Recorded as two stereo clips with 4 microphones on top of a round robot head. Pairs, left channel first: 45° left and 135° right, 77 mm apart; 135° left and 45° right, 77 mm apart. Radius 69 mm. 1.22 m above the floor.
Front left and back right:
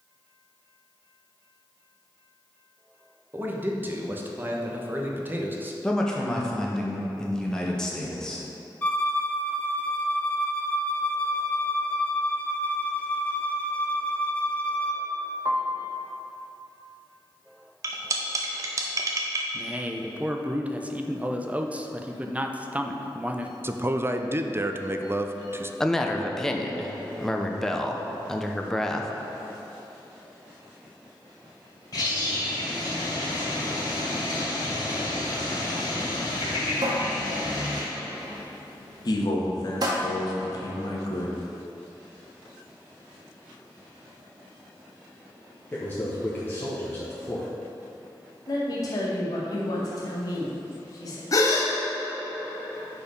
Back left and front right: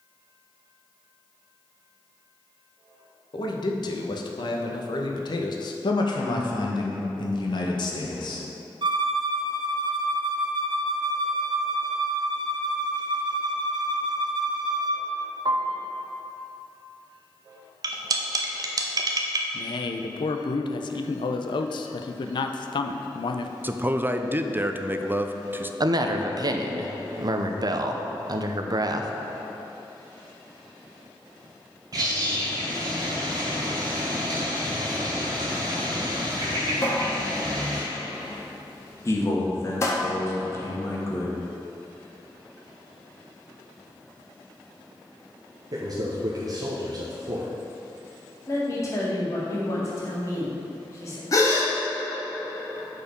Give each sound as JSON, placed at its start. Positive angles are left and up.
{"t": 3.3, "sound": "a man speaking", "azimuth_deg": 160, "distance_m": 1.1}
{"t": 5.8, "sound": "a man speaking", "azimuth_deg": 125, "distance_m": 1.4}
{"t": 8.8, "sound": "a violin", "azimuth_deg": -25, "distance_m": 0.7}
{"t": 15.4, "sound": "a piano", "azimuth_deg": -85, "distance_m": 1.3}
{"t": 17.8, "sound": "cutlery clinking", "azimuth_deg": -85, "distance_m": 0.6}
{"t": 19.5, "sound": "a man speaking", "azimuth_deg": 155, "distance_m": 0.6}
{"t": 23.6, "sound": "a man speaking", "azimuth_deg": -95, "distance_m": 0.5}
{"t": 25.8, "sound": "a woman speaking", "azimuth_deg": -40, "distance_m": 0.8}
{"t": 31.9, "sound": "a bird", "azimuth_deg": 0, "distance_m": 2.5}
{"t": 36.8, "sound": "a cupboard door", "azimuth_deg": -170, "distance_m": 1.6}
{"t": 39.0, "sound": "a man speaking", "azimuth_deg": 80, "distance_m": 1.4}
{"t": 45.7, "sound": "a man speaking", "azimuth_deg": -15, "distance_m": 1.2}
{"t": 48.5, "sound": "a woman speaking", "azimuth_deg": 85, "distance_m": 2.0}
{"t": 51.3, "sound": "a gasp", "azimuth_deg": 90, "distance_m": 2.0}